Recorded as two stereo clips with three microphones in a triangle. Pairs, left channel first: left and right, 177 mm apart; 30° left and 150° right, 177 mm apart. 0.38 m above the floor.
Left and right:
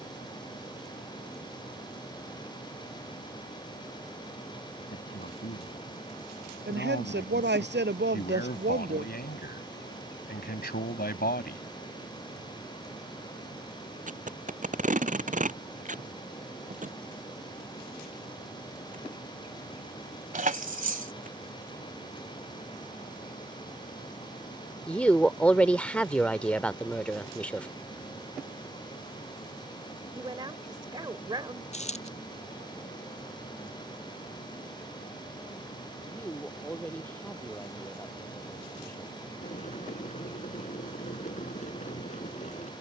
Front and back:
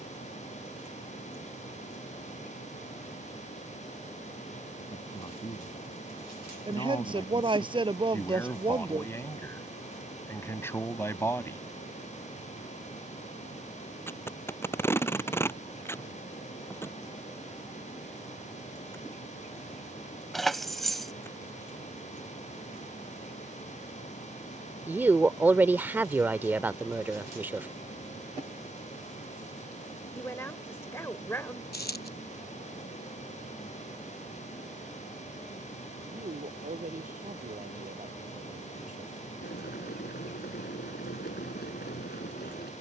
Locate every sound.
4.9 s a man speaking: 90° left
6.7 s a woman speaking: 90° right
8.1 s a man speaking: 105° left
14.1 s tape being pulled: 45° right
20.3 s keys jangling: 60° right
24.9 s a woman speaking: 160° left
30.1 s a woman speaking: 40° right
31.7 s a dropped coin: 45° left
36.0 s a woman speaking: 170° left
39.4 s boiling: 45° left